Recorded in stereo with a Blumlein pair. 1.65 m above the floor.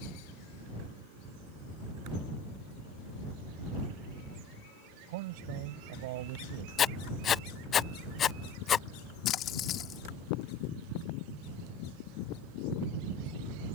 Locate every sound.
5.1 s a man speaking: 50° right
6.8 s writing: 25° left
9.2 s a splash: 30° left